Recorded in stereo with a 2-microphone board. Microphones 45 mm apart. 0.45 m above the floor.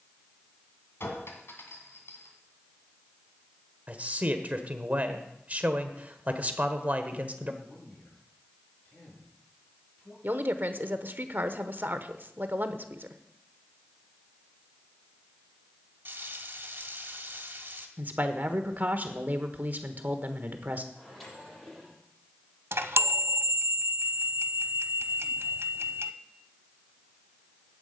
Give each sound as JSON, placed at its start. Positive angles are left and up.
{"t": 1.0, "sound": "a clink", "side_deg": 60, "distance_m": 2.0}
{"t": 3.9, "sound": "a man speaking", "side_deg": -30, "distance_m": 1.3}
{"t": 7.6, "sound": "a man speaking", "side_deg": 40, "distance_m": 8.0}
{"t": 10.2, "sound": "a woman speaking", "side_deg": -45, "distance_m": 1.0}
{"t": 16.1, "sound": "frying", "side_deg": -50, "distance_m": 1.8}
{"t": 18.0, "sound": "a man speaking", "side_deg": -40, "distance_m": 1.3}
{"t": 20.9, "sound": "a microwave", "side_deg": 5, "distance_m": 8.5}
{"t": 22.7, "sound": "a chime", "side_deg": -65, "distance_m": 0.8}